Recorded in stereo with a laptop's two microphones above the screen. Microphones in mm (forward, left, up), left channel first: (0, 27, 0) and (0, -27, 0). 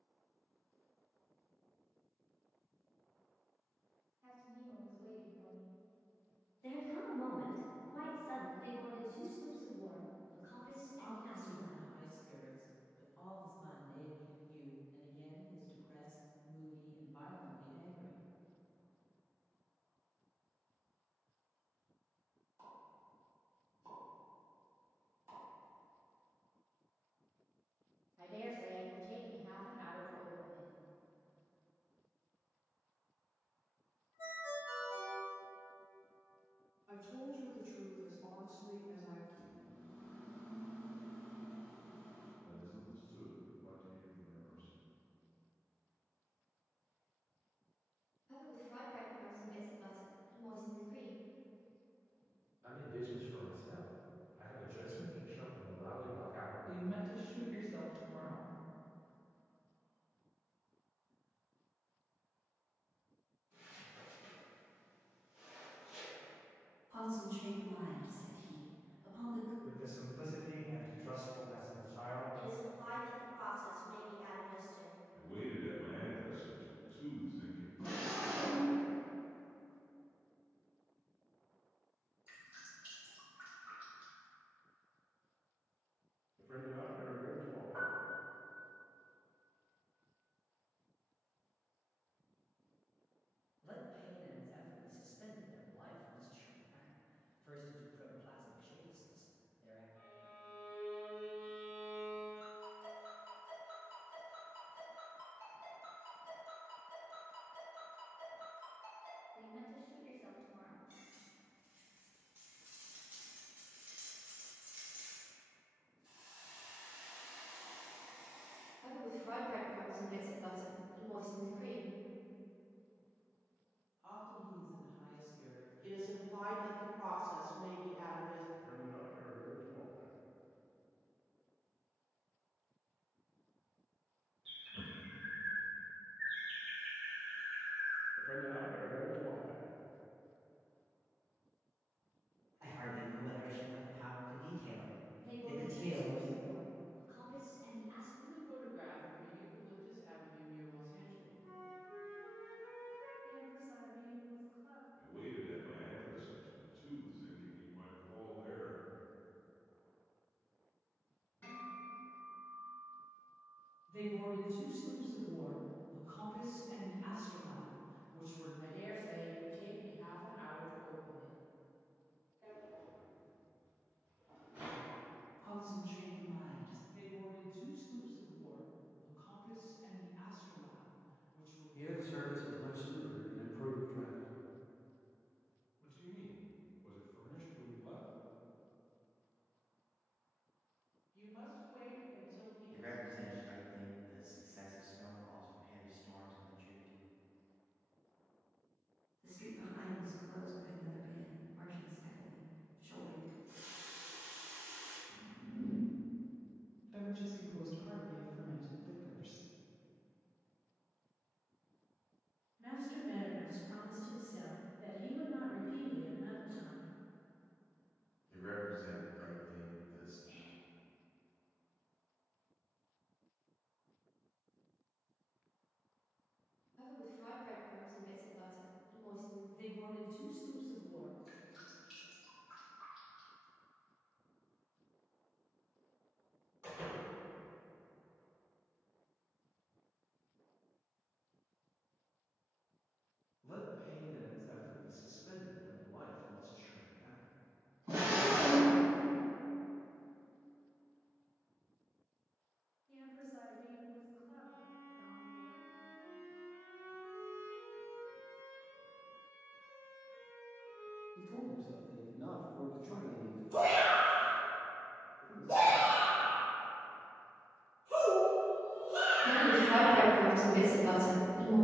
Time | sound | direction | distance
4.2 | a woman speaking | 55° right (ahead or behind) | 1.2 m
6.6 | a woman speaking | 65° left (ahead or behind) | 0.8 m
8.6 | a woman speaking | 65° right (ahead or behind) | 1.4 m
11.0 | a woman speaking | 30° left (ahead or behind) | 0.9 m
22.6 | a pop | 55° right (ahead or behind) | 1.3 m
28.2 | a woman speaking | 50° right (ahead or behind) | 1.0 m
34.2 | a ringtone | 85° right | 1.5 m
36.9 | a woman speaking | 50° right (ahead or behind) | 1.0 m
39.3 | a microwave | 30° left (ahead or behind) | 0.7 m
42.4 | a man speaking | 45° left (ahead or behind) | 1.1 m
48.3 | a woman speaking | 25° left (ahead or behind) | 0.8 m
52.6 | a man speaking | 55° right (ahead or behind) | 1.4 m
56.7 | a woman speaking | 10° right (ahead or behind) | 0.7 m
63.5 | footsteps | 35° right (ahead or behind) | 1.5 m
66.9 | a woman speaking | 65° right (ahead or behind) | 1.7 m
69.6 | a man speaking | 65° right (ahead or behind) | 1.4 m
72.3 | a woman speaking | 20° right (ahead or behind) | 0.9 m
75.1 | a man speaking | 45° left (ahead or behind) | 1.0 m
77.8 | a scream | 10° left (ahead or behind) | 0.6 m
82.3 | dripping | 35° right (ahead or behind) | 0.9 m
86.4 | a man speaking | 55° right (ahead or behind) | 1.2 m
87.7 | a piano | 50° right (ahead or behind) | 1.5 m
93.6 | a man speaking | 15° left (ahead or behind) | 0.9 m
100.0 | a violin | 70° right (ahead or behind) | 1.4 m
102.4 | a ringtone | 85° right | 1.6 m
109.3 | a woman speaking | 10° left (ahead or behind) | 0.7 m
110.9 | cutlery clinking | 35° right (ahead or behind) | 0.7 m
116.0 | a hiss | 20° right (ahead or behind) | 0.6 m
118.8 | a woman speaking | 65° right (ahead or behind) | 1.4 m
124.0 | a woman speaking | 30° right (ahead or behind) | 0.9 m
125.8 | a woman speaking | 50° right (ahead or behind) | 1.0 m
128.5 | a man speaking | 50° right (ahead or behind) | 1.7 m
134.4 | a bird | 10° right (ahead or behind) | 0.9 m
138.2 | a man speaking | 20° left (ahead or behind) | 0.5 m
142.6 | a man speaking | 85° right | 1.4 m
145.2 | a woman speaking | 70° right (ahead or behind) | 1.6 m
148.2 | a woman speaking | 65° right (ahead or behind) | 1.2 m
151.4 | a flute | 70° right (ahead or behind) | 1.0 m
153.2 | a woman speaking | 75° right (ahead or behind) | 1.7 m
155.0 | a man speaking | 5° right (ahead or behind) | 0.7 m
161.4 | a guitar | 40° left (ahead or behind) | 1.1 m
163.9 | a woman speaking | 65° right (ahead or behind) | 1.3 m
168.6 | a woman speaking | 40° left (ahead or behind) | 0.7 m
172.4 | a drawer | 40° right (ahead or behind) | 1.1 m
175.4 | a woman speaking | 60° right (ahead or behind) | 1.8 m
176.9 | a woman speaking | 45° left (ahead or behind) | 1.2 m
181.8 | a man speaking | 60° left (ahead or behind) | 0.5 m
185.8 | a man speaking | 15° left (ahead or behind) | 0.7 m
191.1 | a woman speaking | 55° left (ahead or behind) | 0.9 m
192.7 | a man speaking | 25° right (ahead or behind) | 0.8 m
199.2 | a woman speaking | 45° right (ahead or behind) | 1.3 m
203.3 | a running tap | 55° right (ahead or behind) | 1.2 m
205.1 | a whoosh | 30° right (ahead or behind) | 0.9 m
206.9 | a woman speaking | centre (ahead or behind) | 0.5 m
212.6 | a woman speaking | 40° right (ahead or behind) | 1.2 m
218.3 | a man speaking | 35° left (ahead or behind) | 1.1 m
220.3 | whispering | 35° right (ahead or behind) | 0.8 m
226.8 | a woman speaking | 35° left (ahead or behind) | 0.7 m
229.5 | a woman speaking | 30° left (ahead or behind) | 0.9 m
231.2 | dripping | 10° right (ahead or behind) | 1.0 m
236.6 | a door slam | 55° right (ahead or behind) | 1.6 m
243.4 | a man speaking | 60° left (ahead or behind) | 0.5 m
247.9 | a scream | 50° right (ahead or behind) | 1.2 m
252.9 | a woman speaking | 10° left (ahead or behind) | 0.7 m
254.4 | a violin | 65° right (ahead or behind) | 1.7 m
261.1 | a man speaking | 20° right (ahead or behind) | 0.6 m
263.5 | a shout | 50° right (ahead or behind) | 1.1 m
269.2 | a woman speaking | 45° right (ahead or behind) | 1.6 m